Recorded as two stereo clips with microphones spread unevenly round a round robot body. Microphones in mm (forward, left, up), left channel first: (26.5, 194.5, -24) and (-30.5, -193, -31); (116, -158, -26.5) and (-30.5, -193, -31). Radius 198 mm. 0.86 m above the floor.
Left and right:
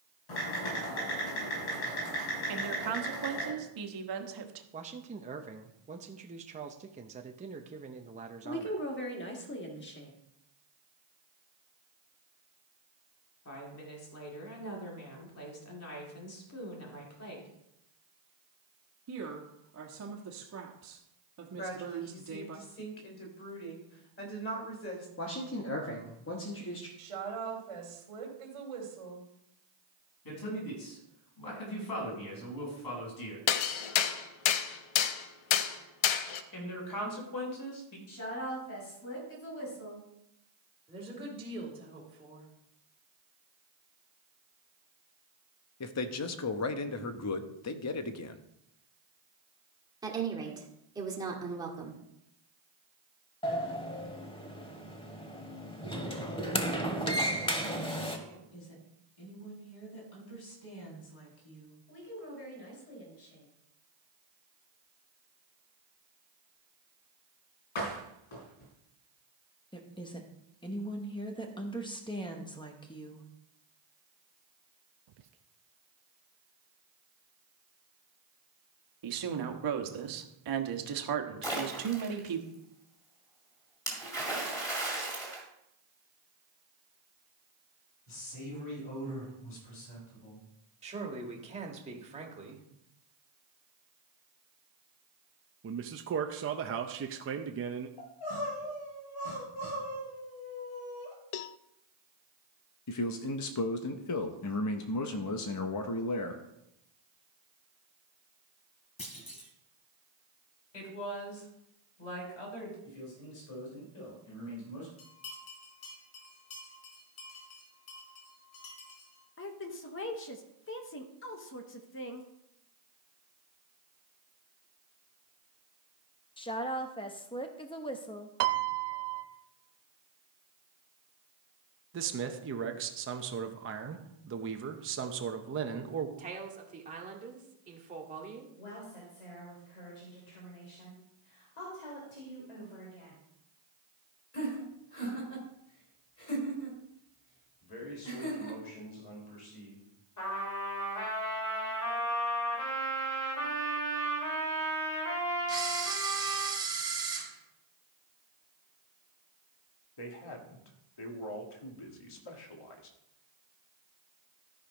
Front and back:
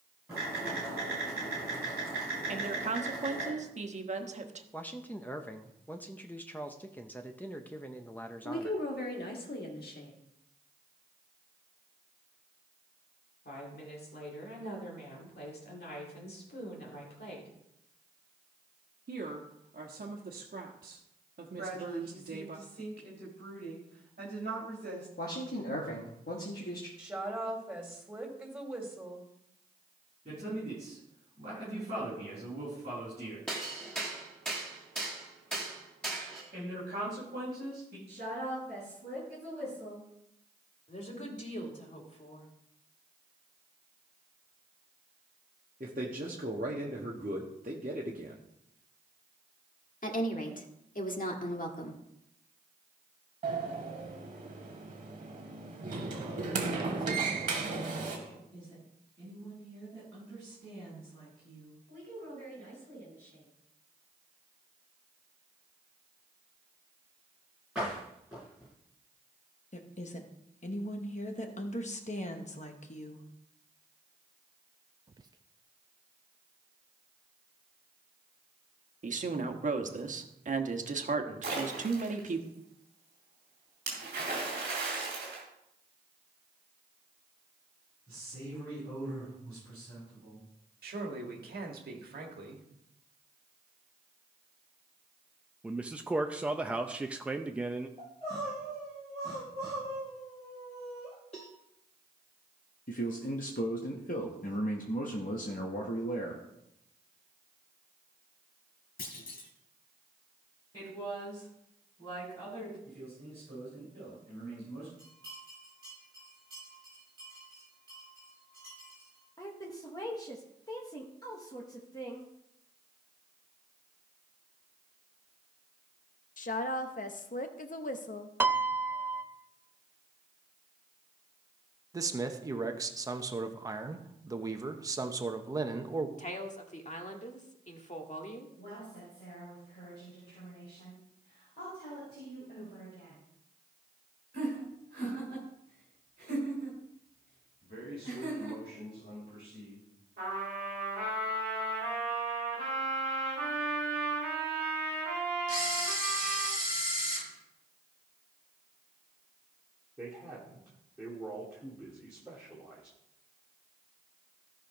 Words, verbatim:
And their consequences, these events have t- Washington Irving once introduced Charles Dickens at a dinner given in the latter's We can honor. grow very nicely in the shade. Five minutes later, another man placed a knife and spoon on my plate. Here are some of the scraps of Miss Gradually, he Burns' day seemed to by. sink into brooding and did not resist. Washington Irving once introduced. Shot off as slick as a whistle. Now tell me this. Why have you followed me as a wolf follows deer? and their consequences, the Shut off as slick as a whistle. There's a good deal to hope for. If they just go right into her good, they get it again. At any rate, it was not unwelcome. Is there anyone here that understands like you? We can grow very nicely in the shade. There isn't anyone here that understands like you. He soon outgrows this, and is disheartened. There's too many people... The savory odor was perceptible. Surely we can speak frankly. When Missus Cork saw the house, she exclaimed again in... She feels indisposed and ill, and remains motionless in her watery lair. It was like other... He feels indisposed and ill, and remains motionless. I have been so anxious, fancying all sorts of things. Shot off as slick as a whistle. The smith erects some sort of iron, the weaver some sort of linen, or... Tales of the Islanders in four volumes. Well said, Sarah, with courage and determination. I'll tell it to you over again. Very swift motions unperceived. They hadn't. They were all too busy specializing.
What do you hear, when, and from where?
0.3 s typing on a keyboard: 110° left, 6 m
2.5 s a woman speaking: 130° right, 1.3 m
4.7 s a man speaking: 55° right, 0.6 m
8.4 s a woman speaking: 20° left, 1.7 m
13.4 s a woman speaking: 30° left, 2.5 m
19.1 s a woman speaking: 150° right, 1.2 m
21.6 s a woman speaking: 140° left, 3.5 m
25.2 s a man speaking: 25° left, 1.2 m
27.0 s a woman speaking: 90° right, 2.5 m
30.2 s a man speaking: 120° left, 5.5 m
33.5 s hammering: 100° left, 0.7 m
36.5 s a woman speaking: 125° left, 3.5 m
38.1 s a woman speaking: 140° left, 5 m
40.9 s a woman speaking: 20° right, 2.5 m
45.8 s a man speaking: 135° left, 0.7 m
50.0 s a woman speaking: 20° right, 1.8 m
53.4 s a sliding door: 155° left, 0.9 m
58.3 s a woman speaking: 100° left, 6 m
61.9 s a woman speaking: 140° left, 4.5 m
67.8 s a door slam: 105° left, 5.5 m
69.7 s a woman speaking: 5° left, 1.0 m
75.1 s whispering: 100° right, 0.5 m
79.0 s a woman speaking: 135° right, 1.3 m
81.4 s a splash: 165° left, 2.5 m
88.1 s a man speaking: 125° left, 5.5 m
90.8 s a man speaking: 170° right, 1.6 m
95.6 s a man speaking: 95° right, 0.5 m
98.0 s crying: 110° left, 3 m
101.3 s a cowbell: 85° left, 0.5 m
102.9 s a man speaking: 40° left, 0.6 m
109.0 s a clunk: 10° left, 2 m
110.7 s a woman speaking: 95° left, 6 m
112.8 s a man speaking: 135° left, 4.5 m
115.0 s a bell: 115° left, 3 m
119.4 s a woman speaking: 65° left, 0.9 m
126.4 s a woman speaking: 5° left, 0.7 m
128.4 s a piano: 90° right, 1.6 m
131.9 s a man speaking: 125° right, 0.8 m
136.2 s a woman speaking: 25° right, 1.8 m
138.6 s a woman speaking: 75° left, 3 m
144.3 s laughter: 145° left, 3.5 m
147.6 s a man speaking: 75° left, 4 m
150.2 s a trumpet: 130° left, 3.5 m
155.5 s a camera shutter: 20° right, 2 m
160.0 s a man speaking: 110° left, 1.7 m